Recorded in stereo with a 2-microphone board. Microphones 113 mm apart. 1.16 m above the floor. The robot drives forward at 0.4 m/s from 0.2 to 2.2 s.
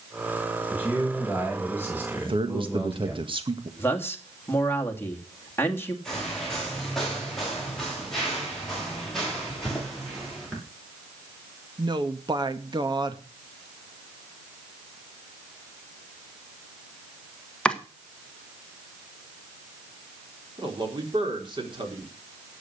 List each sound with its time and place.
0.7 s a man speaking: 15° right (ahead or behind), 7.5 m
2.2 s a man speaking: 50° right (ahead or behind), 1.8 m
3.8 s a man speaking: 20° left (ahead or behind), 2 m
6.0 s footsteps: 5° left (ahead or behind), 5 m; by 10.6 s centre (ahead or behind), 9 m
11.8 s a woman speaking: 40° right (ahead or behind), 1.5 m
17.6 s chopping: 10° left (ahead or behind), 1.5 m
20.6 s a man speaking: 45° right (ahead or behind), 4 m